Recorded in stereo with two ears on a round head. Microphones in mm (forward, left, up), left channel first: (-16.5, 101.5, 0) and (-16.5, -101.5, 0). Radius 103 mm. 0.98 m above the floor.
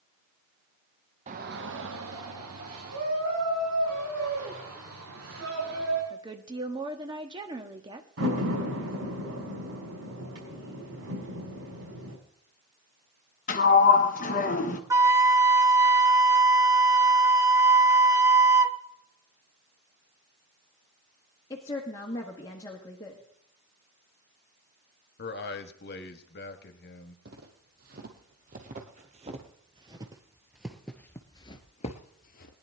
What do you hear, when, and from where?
1.3 s a shout: 30° right (ahead or behind), 0.7 m; by 6.0 s 85° right, 7 m
6.1 s a woman speaking: 20° right (ahead or behind), 1.4 m
8.2 s a door slam: 65° right (ahead or behind), 5.5 m
13.5 s a sliding door: 35° left (ahead or behind), 1.1 m
14.9 s a flute: 15° right (ahead or behind), 0.7 m
21.5 s a woman speaking: 15° left (ahead or behind), 1.7 m
25.2 s a man speaking: 50° left (ahead or behind), 1.5 m
27.2 s footsteps: 45° right (ahead or behind), 2.5 m; by 32.5 s 45° left (ahead or behind), 1.4 m